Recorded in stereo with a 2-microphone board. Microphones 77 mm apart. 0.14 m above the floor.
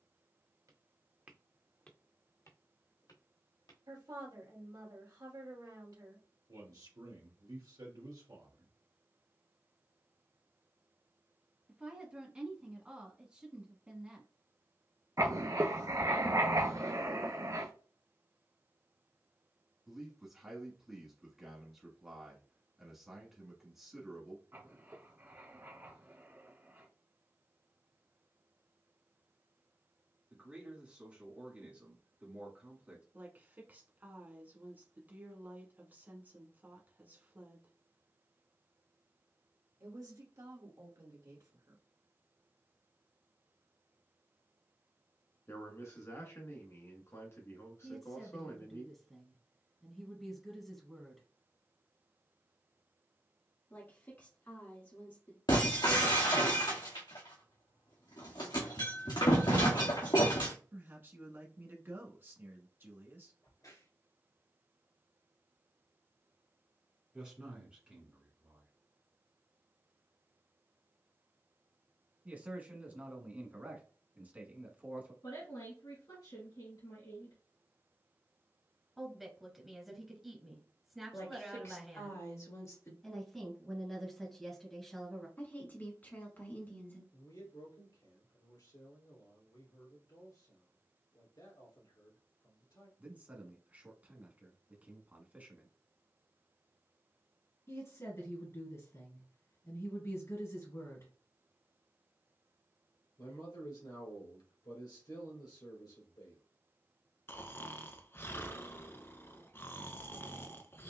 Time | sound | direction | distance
0.7 | footsteps | 45° right (ahead or behind) | 1.3 m
3.9 | a woman speaking | 55° right (ahead or behind) | 2.5 m
6.5 | a man speaking | 55° right (ahead or behind) | 2 m
11.7 | a woman speaking | 15° right (ahead or behind) | 1.3 m
15.2 | writing | 45° right (ahead or behind) | 0.8 m
19.9 | a man speaking | 5° right (ahead or behind) | 1.3 m
24.5 | writing | 25° right (ahead or behind) | 1.6 m
30.3 | a man speaking | 20° right (ahead or behind) | 1.7 m
33.1 | a woman speaking | 25° right (ahead or behind) | 1.1 m
39.8 | a woman speaking | 50° right (ahead or behind) | 1.8 m
45.5 | a man speaking | 35° left (ahead or behind) | 1.3 m
47.8 | a woman speaking | centre (ahead or behind) | 1.6 m
53.7 | a woman speaking | 30° left (ahead or behind) | 1.7 m
55.5 | breaking glass | 70° left (ahead or behind) | 1.8 m
60.7 | a man speaking | 30° right (ahead or behind) | 1.1 m
63.4 | a crack | 50° left (ahead or behind) | 2.5 m
67.1 | a man speaking | 15° right (ahead or behind) | 1.5 m
72.2 | a man speaking | 20° right (ahead or behind) | 1.2 m
75.2 | a woman speaking | 55° left (ahead or behind) | 2.5 m
79.0 | a woman speaking | 5° right (ahead or behind) | 1.3 m
81.1 | a woman speaking | 40° left (ahead or behind) | 2 m
83.0 | a woman speaking | 5° left (ahead or behind) | 1.7 m
85.4 | a woman speaking | 25° left (ahead or behind) | 1.4 m
87.1 | a man speaking | 60° left (ahead or behind) | 2.5 m
93.0 | a man speaking | 20° right (ahead or behind) | 1.2 m
97.7 | a woman speaking | 40° left (ahead or behind) | 1.9 m
103.2 | a man speaking | 60° left (ahead or behind) | 2 m
107.3 | snoring | 30° left (ahead or behind) | 0.6 m